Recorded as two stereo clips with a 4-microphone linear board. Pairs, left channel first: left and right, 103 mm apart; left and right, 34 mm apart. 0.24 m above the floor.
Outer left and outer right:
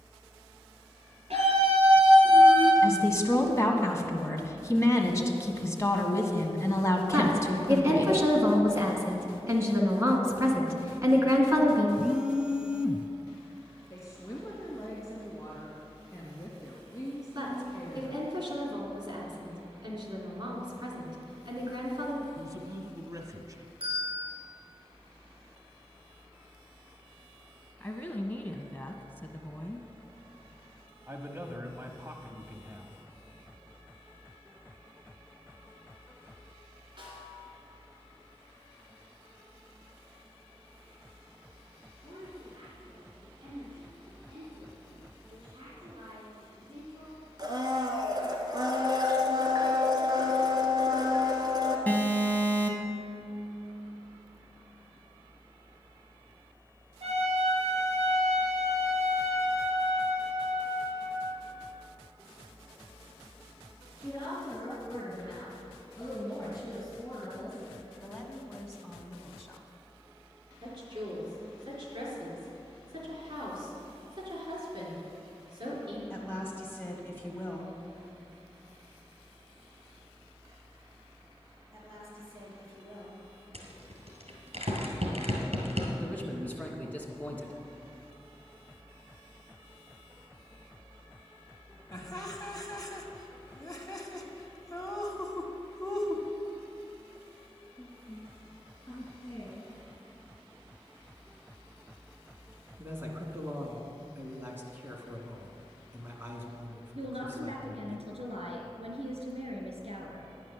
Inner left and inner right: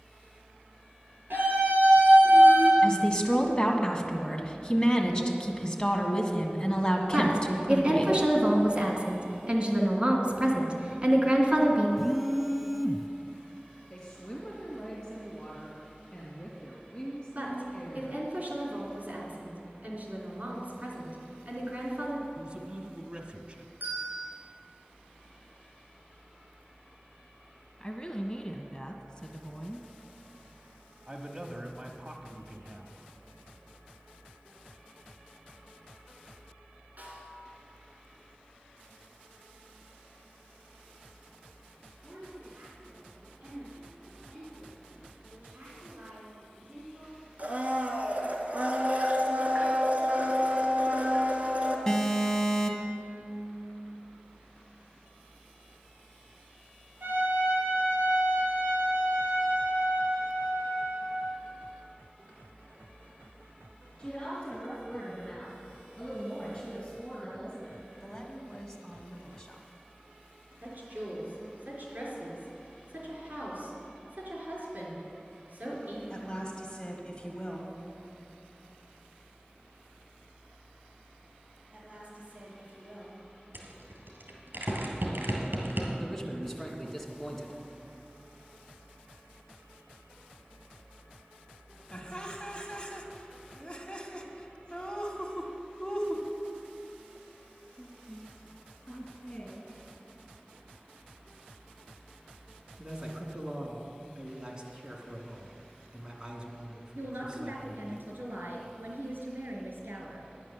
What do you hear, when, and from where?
1.3 s a scream: 70° right (ahead or behind), 4 m; by 2.7 s 45° right (ahead or behind), 3.5 m
2.8 s a woman speaking: 30° left (ahead or behind), 1.5 m
7.1 s a woman speaking: 25° right (ahead or behind), 2 m
12.0 s a phone buzzing: 10° right (ahead or behind), 0.6 m
13.9 s a woman speaking: 30° left (ahead or behind), 2.5 m
17.4 s a woman speaking: 40° right (ahead or behind), 3 m
22.4 s a man speaking: 35° right (ahead or behind), 1.2 m
23.8 s a bell: 55° right (ahead or behind), 4.5 m
27.8 s a woman speaking: 20° left (ahead or behind), 1.3 m
31.1 s a man speaking: 20° right (ahead or behind), 1.0 m
37.0 s a snare drum: 50° right (ahead or behind), 3 m
42.0 s a woman speaking: 50° right (ahead or behind), 3 m
47.4 s a blender: 40° right (ahead or behind), 1.5 m
51.9 s an alarm: 15° left (ahead or behind), 1.1 m
57.0 s a trumpet: 75° right (ahead or behind), 3.5 m
64.0 s a woman speaking: 40° left (ahead or behind), 4 m
68.0 s a woman speaking: 20° left (ahead or behind), 1.3 m
70.6 s a woman speaking: 45° right (ahead or behind), 4 m
76.1 s a woman speaking: 20° left (ahead or behind), 1.6 m
81.7 s a woman speaking: 30° right (ahead or behind), 4.5 m
83.5 s a rattle: 75° right (ahead or behind), 2.5 m
86.0 s a man speaking: 15° left (ahead or behind), 2 m
91.9 s laughter: 35° left (ahead or behind), 1.8 m
97.8 s a woman speaking: 40° left (ahead or behind), 4 m
102.8 s a man speaking: 20° right (ahead or behind), 2 m
107.0 s a woman speaking: 70° right (ahead or behind), 3 m